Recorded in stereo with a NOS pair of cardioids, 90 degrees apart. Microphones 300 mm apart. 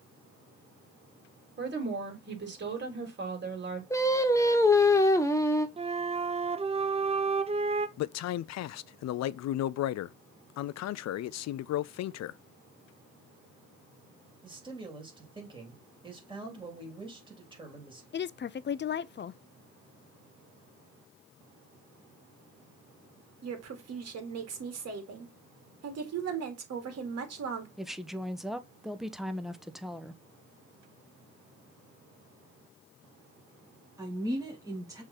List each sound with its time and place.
1.6 s a woman speaking: 35° right, 4 m
3.9 s singing: 10° left, 1.1 m
5.8 s a flute: 20° right, 0.6 m
8.0 s a man speaking: 65° left, 0.5 m
14.4 s a man speaking: 15° right, 3.5 m
18.1 s a woman speaking: 40° left, 0.6 m
23.4 s a woman speaking: 60° right, 2.5 m
27.8 s a woman speaking: straight ahead, 1.0 m
34.0 s a woman speaking: 10° right, 2.5 m